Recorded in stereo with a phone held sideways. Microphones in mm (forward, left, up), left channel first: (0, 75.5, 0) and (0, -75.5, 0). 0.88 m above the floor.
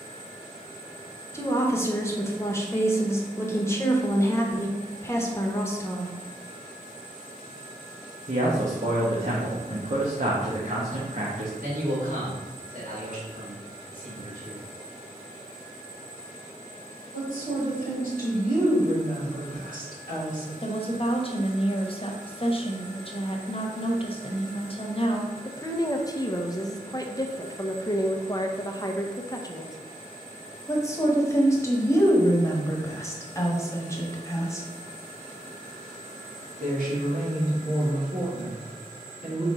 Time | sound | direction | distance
1.3 | a woman speaking | 20° left (ahead or behind) | 1.1 m
8.3 | a man speaking | 60° right (ahead or behind) | 1.2 m
11.6 | a man speaking | 70° right (ahead or behind) | 3 m
17.1 | a woman speaking | 70° right (ahead or behind) | 3 m
20.6 | a woman speaking | 35° left (ahead or behind) | 1.0 m
25.4 | a woman speaking | 25° left (ahead or behind) | 0.6 m
30.7 | a woman speaking | 20° left (ahead or behind) | 1.1 m
36.6 | a woman speaking | 70° right (ahead or behind) | 1.7 m